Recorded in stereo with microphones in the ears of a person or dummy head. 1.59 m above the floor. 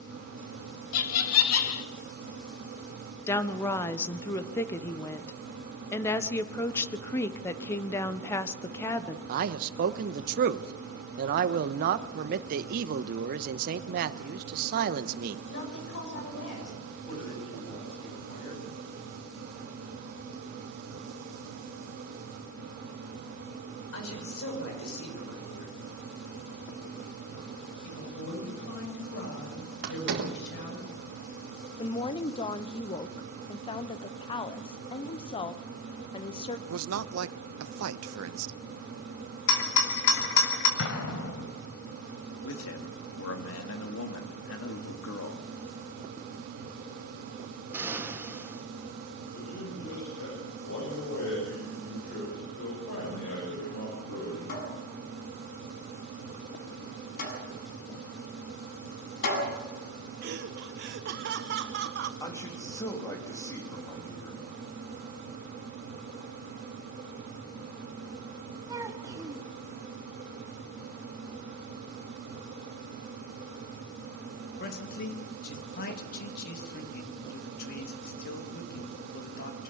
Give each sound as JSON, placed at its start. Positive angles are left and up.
{"t": 0.9, "sound": "laughter", "side_deg": 90, "distance_m": 1.5}
{"t": 3.3, "sound": "a woman speaking", "side_deg": 15, "distance_m": 1.0}
{"t": 9.3, "sound": "a man speaking", "side_deg": -55, "distance_m": 1.0}
{"t": 15.5, "sound": "a woman speaking", "side_deg": 65, "distance_m": 7.5}
{"t": 17.1, "sound": "a man speaking", "side_deg": 45, "distance_m": 10.0}
{"t": 23.9, "sound": "a man speaking", "side_deg": 80, "distance_m": 6.5}
{"t": 27.8, "sound": "a woman speaking", "side_deg": 70, "distance_m": 8.0}
{"t": 29.8, "sound": "a door slam", "side_deg": -60, "distance_m": 1.6}
{"t": 31.8, "sound": "a woman speaking", "side_deg": 25, "distance_m": 0.8}
{"t": 36.7, "sound": "a man speaking", "side_deg": -85, "distance_m": 0.7}
{"t": 39.5, "sound": "a rattle", "side_deg": 80, "distance_m": 2.5}
{"t": 40.8, "sound": "an explosion", "side_deg": 65, "distance_m": 2.5}
{"t": 42.4, "sound": "a man speaking", "side_deg": 80, "distance_m": 2.5}
{"t": 47.7, "sound": "an explosion", "side_deg": -5, "distance_m": 1.5}
{"t": 49.3, "sound": "a man speaking", "side_deg": 85, "distance_m": 9.0}
{"t": 54.5, "sound": "a cupboard door", "side_deg": 60, "distance_m": 8.0}
{"t": 60.2, "sound": "laughter", "side_deg": -60, "distance_m": 1.3}
{"t": 62.2, "sound": "a man speaking", "side_deg": 15, "distance_m": 3.5}
{"t": 68.7, "sound": "a child speaking", "side_deg": -20, "distance_m": 1.6}
{"t": 74.6, "sound": "a man speaking", "side_deg": 55, "distance_m": 3.0}